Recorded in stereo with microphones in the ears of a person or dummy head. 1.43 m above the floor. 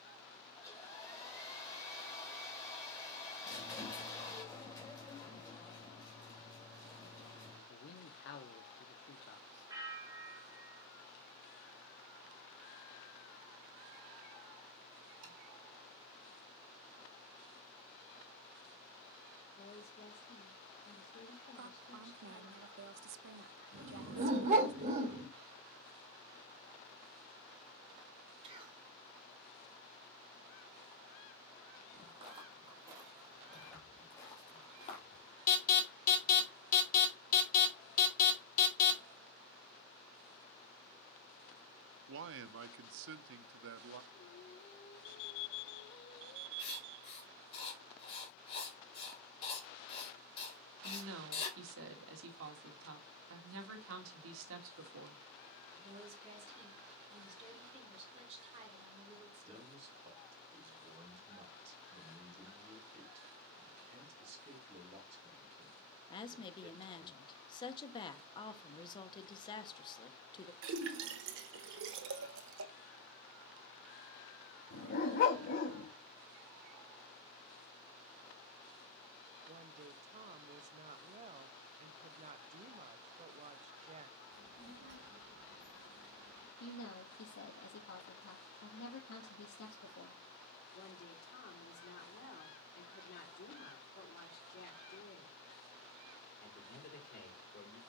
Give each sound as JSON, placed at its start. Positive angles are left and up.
{"t": 0.6, "sound": "a hair dryer", "side_deg": 20, "distance_m": 3.0}
{"t": 3.4, "sound": "a squeak", "side_deg": 20, "distance_m": 2.5}
{"t": 7.7, "sound": "a man speaking", "side_deg": 55, "distance_m": 0.9}
{"t": 9.7, "sound": "a bell", "side_deg": -20, "distance_m": 1.5}
{"t": 15.2, "sound": "tapping", "side_deg": -25, "distance_m": 4.0}
{"t": 19.5, "sound": "a woman speaking", "side_deg": 40, "distance_m": 1.3}
{"t": 21.6, "sound": "a woman speaking", "side_deg": -60, "distance_m": 0.9}
{"t": 23.7, "sound": "a dog barking", "side_deg": -40, "distance_m": 1.6}
{"t": 28.4, "sound": "a cough", "side_deg": -30, "distance_m": 3.5}
{"t": 31.9, "sound": "footsteps", "side_deg": -30, "distance_m": 3.5}
{"t": 35.5, "sound": "an alarm", "side_deg": 55, "distance_m": 2.0}
{"t": 42.1, "sound": "a man speaking", "side_deg": -65, "distance_m": 0.7}
{"t": 44.1, "sound": "singing", "side_deg": 60, "distance_m": 2.0}
{"t": 46.6, "sound": "writing", "side_deg": 35, "distance_m": 3.0}
{"t": 50.8, "sound": "a woman speaking", "side_deg": -75, "distance_m": 1.7}
{"t": 55.8, "sound": "a woman speaking", "side_deg": -30, "distance_m": 4.5}
{"t": 59.5, "sound": "a man speaking", "side_deg": -35, "distance_m": 3.5}
{"t": 66.1, "sound": "a woman speaking", "side_deg": 30, "distance_m": 1.1}
{"t": 70.6, "sound": "a splash", "side_deg": -60, "distance_m": 0.9}
{"t": 74.7, "sound": "a dog barking", "side_deg": 40, "distance_m": 1.1}
{"t": 79.5, "sound": "a woman speaking", "side_deg": -35, "distance_m": 0.6}
{"t": 84.3, "sound": "a child speaking", "side_deg": -60, "distance_m": 1.9}
{"t": 86.6, "sound": "a woman speaking", "side_deg": 85, "distance_m": 3.0}
{"t": 90.7, "sound": "a woman speaking", "side_deg": 60, "distance_m": 3.5}
{"t": 96.4, "sound": "a man speaking", "side_deg": 55, "distance_m": 3.5}